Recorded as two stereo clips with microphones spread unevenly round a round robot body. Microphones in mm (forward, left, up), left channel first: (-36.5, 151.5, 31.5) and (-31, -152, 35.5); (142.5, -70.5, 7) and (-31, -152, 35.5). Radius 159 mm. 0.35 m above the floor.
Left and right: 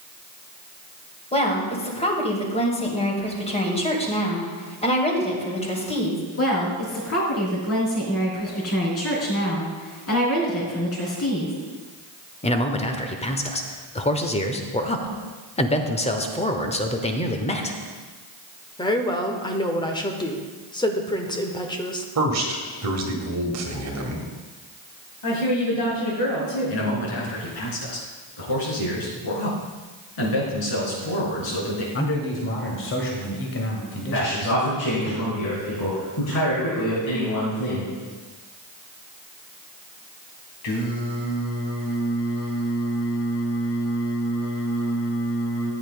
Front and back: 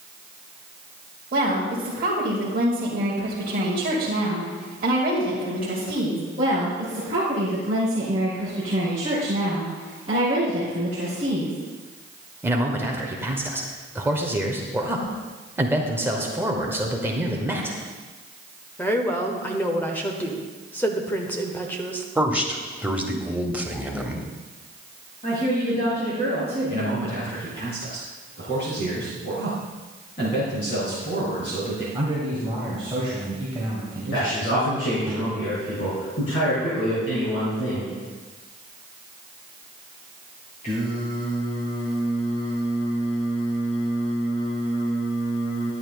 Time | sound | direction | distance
1.3 | a woman speaking | 155° left | 2.5 m
6.4 | a woman speaking | 135° left | 4 m
12.4 | a man speaking | 120° left | 1.0 m
18.8 | a woman speaking | 50° left | 1.0 m
22.1 | a man speaking | 70° right | 1.8 m
25.2 | a woman speaking | 80° left | 2.5 m
26.7 | a man speaking | 90° left | 4 m
31.9 | a man speaking | 130° left | 1.6 m
34.1 | a man speaking | 60° left | 4 m
40.6 | singing | 85° left | 2.5 m